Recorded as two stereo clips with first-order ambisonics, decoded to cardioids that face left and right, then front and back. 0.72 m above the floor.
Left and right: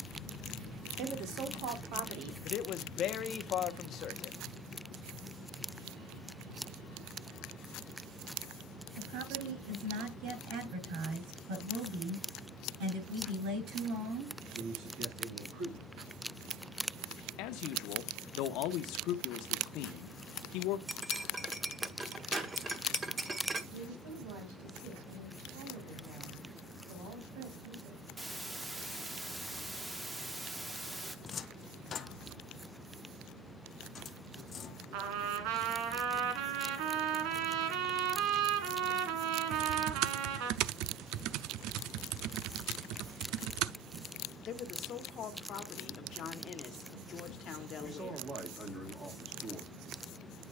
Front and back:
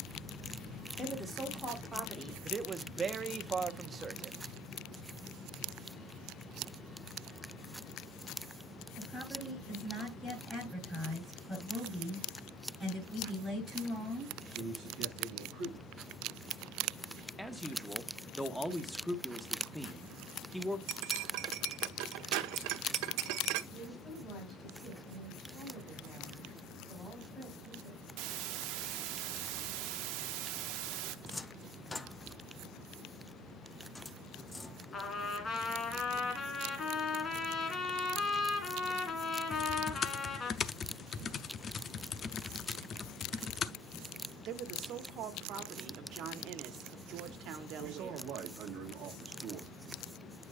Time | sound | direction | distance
1.0 | a woman speaking | 95° right | 2.5 m
2.5 | a man speaking | 115° left | 0.8 m
9.0 | a woman speaking | 90° right | 9 m
14.6 | a man speaking | 120° right | 6 m
17.4 | a man speaking | 90° left | 1.1 m
20.9 | cutlery clinking | 165° right | 1.0 m
23.7 | a woman speaking | 75° right | 4.5 m
28.2 | a hiss | 170° right | 0.9 m
31.2 | a cupboard door | 65° left | 0.5 m
34.9 | a trumpet | 70° right | 1.8 m
39.5 | typing on a keyboard | 60° right | 0.5 m
44.5 | a woman speaking | 140° left | 1.3 m
47.8 | a man speaking | 155° right | 1.5 m